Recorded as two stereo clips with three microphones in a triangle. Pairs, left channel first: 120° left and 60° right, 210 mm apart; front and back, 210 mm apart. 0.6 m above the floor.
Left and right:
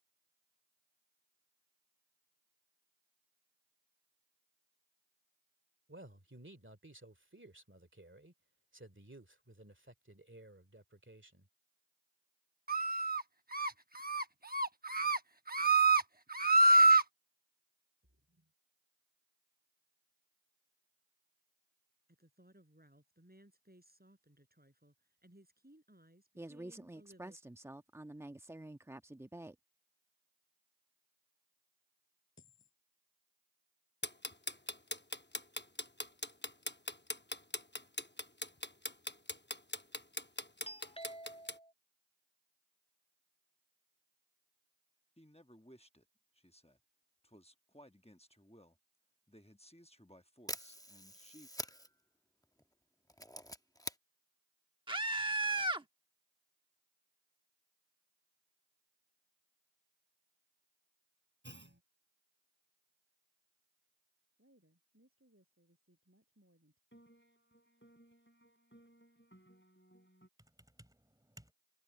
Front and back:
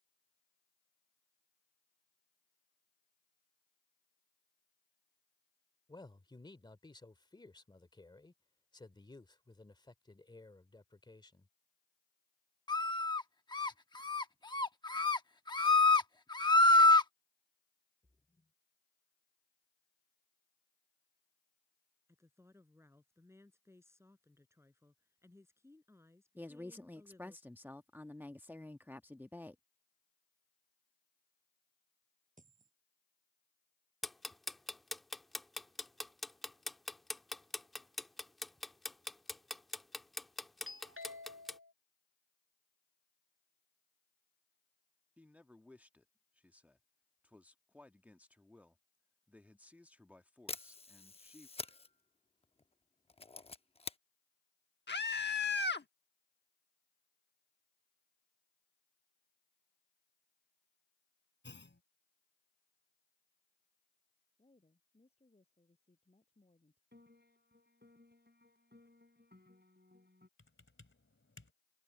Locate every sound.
5.9 s a man speaking: 70° right
12.7 s a scream: 60° right
18.0 s a splash: 70° right
22.1 s a woman speaking: 100° right
26.4 s a woman speaking: 115° right
32.4 s a dropped coin: 130° left
34.0 s ticking: 90° left
40.7 s a doorbell: straight behind
45.2 s a man speaking: 105° left
50.5 s a camera shutter: 50° left
54.9 s a scream: 5° left
61.4 s a clunk: 30° right
64.4 s a woman speaking: 60° right
66.9 s a piano: 145° left
70.4 s typing on a keyboard: 15° left